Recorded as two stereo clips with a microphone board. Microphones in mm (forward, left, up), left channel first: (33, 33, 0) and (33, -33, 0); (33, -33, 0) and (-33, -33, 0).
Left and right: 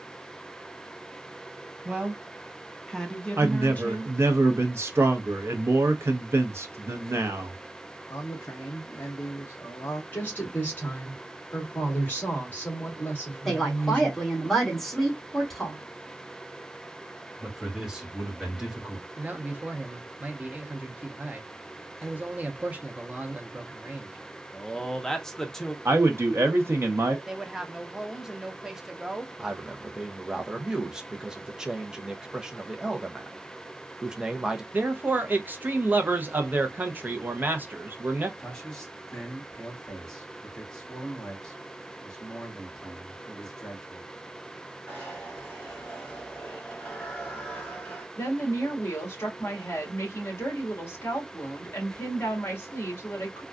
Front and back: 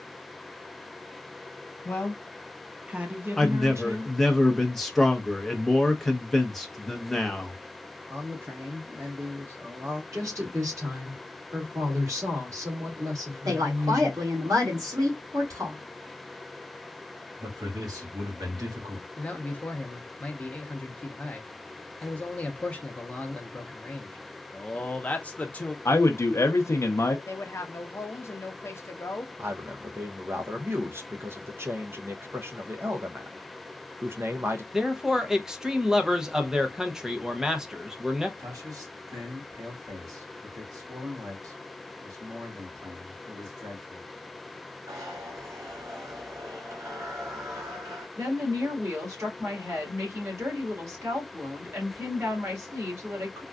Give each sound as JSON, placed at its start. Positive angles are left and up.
{"t": 1.9, "sound": "a woman speaking", "azimuth_deg": -35, "distance_m": 0.8}
{"t": 3.4, "sound": "a man speaking", "azimuth_deg": -85, "distance_m": 0.8}
{"t": 8.1, "sound": "a man speaking", "azimuth_deg": 130, "distance_m": 0.6}
{"t": 10.1, "sound": "a woman speaking", "azimuth_deg": 150, "distance_m": 2.0}
{"t": 13.4, "sound": "a woman speaking", "azimuth_deg": 175, "distance_m": 2.0}
{"t": 17.4, "sound": "a man speaking", "azimuth_deg": -170, "distance_m": 1.5}
{"t": 19.2, "sound": "a man speaking", "azimuth_deg": -50, "distance_m": 0.8}
{"t": 24.5, "sound": "a man speaking", "azimuth_deg": 20, "distance_m": 0.7}
{"t": 25.9, "sound": "a man speaking", "azimuth_deg": -45, "distance_m": 0.7}
{"t": 27.3, "sound": "a woman speaking", "azimuth_deg": -10, "distance_m": 0.7}
{"t": 29.4, "sound": "a man speaking", "azimuth_deg": -160, "distance_m": 0.6}
{"t": 34.7, "sound": "a man speaking", "azimuth_deg": -105, "distance_m": 0.6}
{"t": 38.4, "sound": "a man speaking", "azimuth_deg": 170, "distance_m": 1.7}
{"t": 44.9, "sound": "a zipper", "azimuth_deg": 155, "distance_m": 1.7}
{"t": 48.2, "sound": "a woman speaking", "azimuth_deg": 140, "distance_m": 1.5}